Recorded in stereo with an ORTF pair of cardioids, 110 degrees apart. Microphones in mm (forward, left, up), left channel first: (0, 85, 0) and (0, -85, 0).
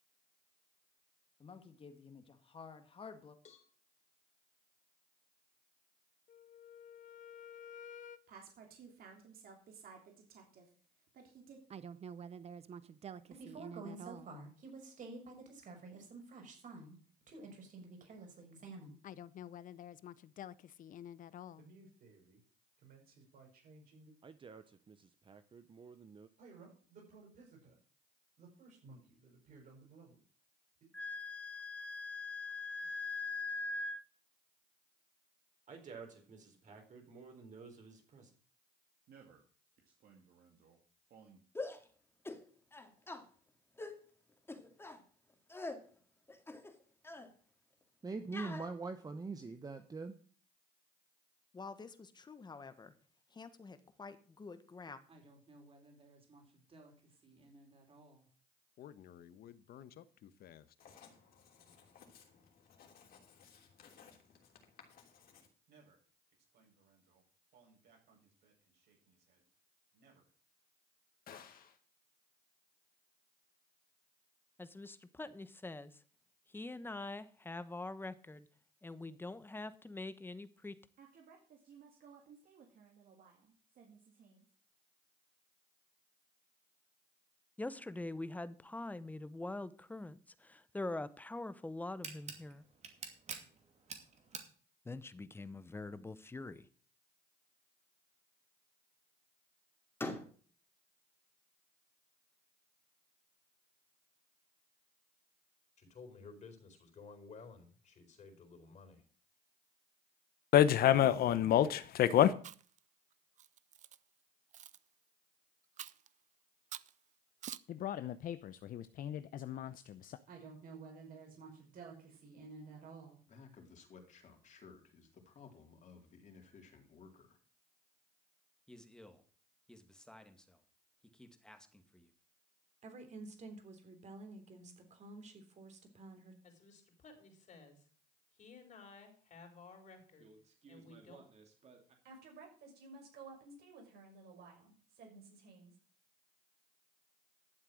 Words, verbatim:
The monkey gave the image a hard, hard blow. Passepartout found himself beside the detective, but he did... I don't know whether there is much of delicacy in it at all. Before going so far, he was stayed by the discovery of some fresh sign, too interesting to be carelessly examined. I don't know whether there is much of delicacy in it at all. The new theory commences by changing the... I doubt if Missus Packard more than no... Higher up, the Protopithecus, the first monkey that appeared on the globe. It... I doubt if Missus Packard more than knows of his presence. Never, exclaimed Lorenzo, falling... Made me and my wife uneasy, that did. While this was true, however, Hansel had quite good ground. I don't know whether there is much delicacy in it at all. Ordinary wood burns up too fast. Never, exclaimed Lorenzo, falling back on his bed and shaking his head. Never. As Mister Putney says, he and I have our record, and we don't have to make any pretense. After breakfast, you must go up and stay with her a little while, said Missus Haynes. Yesterday we had pie made of wild currants. There are a powerful lot of them here. Then she became a veritable fury. She told me her business was going well and she'd saved a little money. Sledgehammer on mulch. Take one. They brought him the papers where he was painted as a monster beside... I don't know whether there's much delicacy in it at all. Back of the sweatshop shirt is the problem of the inefficient worker. He is ill. He is beside himself. He keeps asking for you. Every instinct was rebelling against the calm she forced upon her. As Mister Putney says, he and I have our record. You'll excuse and we my don't... bluntness, but... I... After breakfast, you must go up and stay with her a little while, said Missus Haynes.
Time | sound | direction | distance
1.4 | a woman speaking | 30° left | 2 m
3.5 | a cowbell | 45° left | 2.5 m
6.3 | a flute | 50° left | 1.0 m
8.3 | a woman speaking | 60° right | 3.5 m
11.7 | a woman speaking | 40° right | 0.6 m
13.3 | a woman speaking | 50° right | 5.5 m
19.0 | a woman speaking | 50° left | 0.7 m
21.6 | a man speaking | 60° right | 6.5 m
24.2 | a man speaking | 30° right | 0.8 m
26.4 | a man speaking | 50° right | 7 m
30.9 | a flute | 5° left | 0.8 m
35.7 | a man speaking | 45° right | 4.5 m
39.1 | a man speaking | 60° right | 2.5 m
41.5 | a shout | 15° left | 2.5 m
48.0 | a woman speaking | 20° right | 1.0 m
51.5 | a woman speaking | 25° left | 1.5 m
55.1 | a woman speaking | 35° right | 4.5 m
58.8 | a man speaking | 65° left | 1.0 m
60.8 | writing | 60° left | 3 m
65.7 | a man speaking | 70° right | 8 m
71.3 | a gunshot | 60° left | 2.0 m
74.6 | a woman speaking | 10° left | 1.1 m
81.0 | a woman speaking | 55° right | 3 m
87.6 | a woman speaking | 10° left | 0.9 m
92.0 | a camera shutter | 40° right | 2.5 m
94.8 | a man speaking | 15° left | 0.8 m
100.0 | a door slam | 15° left | 2.5 m
105.8 | a man speaking | 45° left | 4.5 m
110.5 | hammering | 60° left | 0.9 m
112.4 | chewing | 45° right | 0.6 m
117.7 | a man speaking | 55° left | 0.6 m
120.3 | a woman speaking | 55° right | 5.5 m
123.3 | a man speaking | 45° left | 3.5 m
128.7 | a man speaking | 5° left | 2 m
132.8 | a woman speaking | 45° right | 3.5 m
136.4 | a woman speaking | 45° left | 4.5 m
140.2 | a man speaking | 40° right | 2.5 m
142.1 | a woman speaking | 70° right | 6 m